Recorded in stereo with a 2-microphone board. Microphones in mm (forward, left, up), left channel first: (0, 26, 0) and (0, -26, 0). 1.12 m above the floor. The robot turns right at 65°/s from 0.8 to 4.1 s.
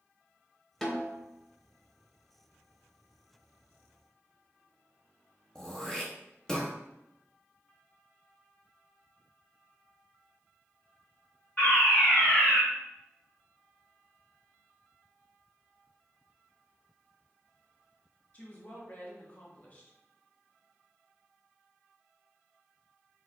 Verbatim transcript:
She was well read and accomplished.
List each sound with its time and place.
0.8 s a snare drum: 5° left (ahead or behind), 0.9 m; by 1.2 s 25° left (ahead or behind), 0.9 m
5.5 s throat clearing: 10° left (ahead or behind), 0.9 m
11.6 s a fire alarm: 35° left (ahead or behind), 2 m
18.3 s a woman speaking: 30° left (ahead or behind), 1.2 m